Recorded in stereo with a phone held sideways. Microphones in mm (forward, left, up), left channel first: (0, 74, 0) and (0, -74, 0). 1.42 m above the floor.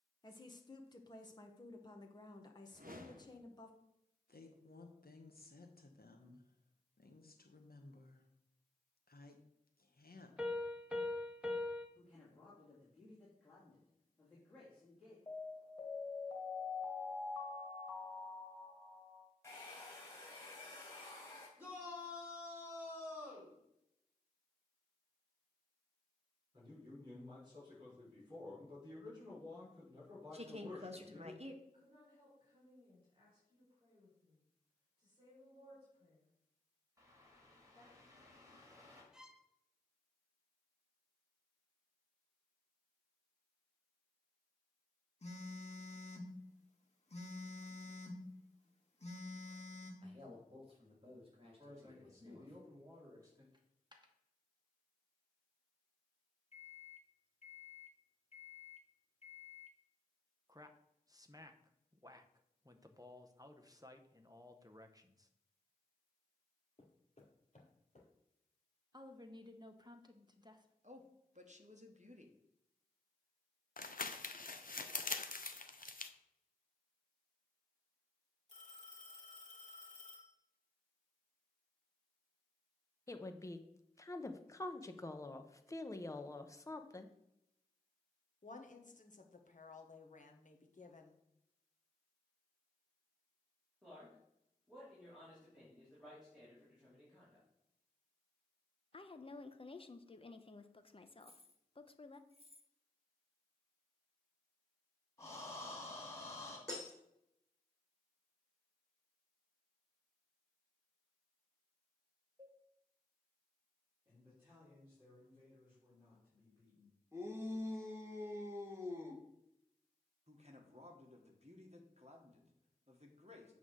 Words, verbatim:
As he stooped to place my food upon the ground, I swung the chain above. They want things said to them, things to remember. I can't. Who can have robbed it of the beauty that gladdened it, of the grace and gave it? A new union might subsequently be formed, but the original one could never bind. She came closer to my ear. I could not help coming in to ask you to pray with me, to say the Lord's Prayer. That... A hail of bolts from the bows crashed into the north. The open water extended. Crack, smack, whack went the balls out of sight in all directions. Oliver needed no prompting to death. Oh, but she was a beauty. It would be kind of conjugal or filial or something. One instance of the peril they ran may be given. Clark, what, in your honest opinion, is the right standard for determining conduct? I had no inclination to do anything with books myself. Books were left... In battalions, their invaders were not to be beaten. Ooh! Who can have robbed it of the beauty that gladdened it, of the grace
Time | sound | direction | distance
0.2 | a woman speaking | 30° left (ahead or behind) | 0.9 m
2.7 | a whoosh | 70° right (ahead or behind) | 1.0 m
4.3 | a woman speaking | 85° left | 1.0 m
10.4 | a piano | 5° right (ahead or behind) | 1.0 m
11.9 | a man speaking | 10° left (ahead or behind) | 2.5 m
15.3 | an alarm | 30° left (ahead or behind) | 2 m
19.4 | a hair dryer | 20° left (ahead or behind) | 3 m
21.6 | a shout | 15° right (ahead or behind) | 5 m
26.5 | a man speaking | 30° right (ahead or behind) | 5.5 m
30.3 | a woman speaking | 45° right (ahead or behind) | 1.0 m
31.6 | a woman speaking | 30° right (ahead or behind) | 4.5 m
37.0 | a bird | 20° right (ahead or behind) | 2 m
39.1 | a violin | 5° right (ahead or behind) | 0.6 m
45.2 | a phone buzzing | 45° left (ahead or behind) | 1.3 m
50.0 | a man speaking | 40° right (ahead or behind) | 2.5 m
51.6 | a man speaking | 20° right (ahead or behind) | 3 m
53.5 | a dropped coin | 30° right (ahead or behind) | 1.0 m
56.5 | a microwave | 45° left (ahead or behind) | 0.7 m
60.5 | a man speaking | 25° right (ahead or behind) | 0.8 m
66.8 | footsteps | 35° left (ahead or behind) | 2 m
68.9 | a woman speaking | 30° right (ahead or behind) | 0.8 m
70.8 | a woman speaking | 50° right (ahead or behind) | 1.1 m
73.8 | crumpling | 65° left (ahead or behind) | 0.6 m
78.5 | a phone ringing | 55° left (ahead or behind) | 2.0 m
83.1 | a woman speaking | 20° left (ahead or behind) | 0.7 m
88.4 | a woman speaking | 55° left (ahead or behind) | 1.2 m
93.8 | a man speaking | centre (ahead or behind) | 3 m
98.9 | a woman speaking | 35° left (ahead or behind) | 0.7 m
101.2 | keys jangling | 40° right (ahead or behind) | 1.1 m
105.2 | breathing | 20° left (ahead or behind) | 2.5 m
106.7 | breaking glass | 5° left (ahead or behind) | 4 m
112.4 | a cowbell | 25° right (ahead or behind) | 1.2 m
114.0 | a man speaking | 15° right (ahead or behind) | 3.5 m
117.1 | a shout | 20° right (ahead or behind) | 1.5 m
120.3 | a man speaking | 45° right (ahead or behind) | 1.4 m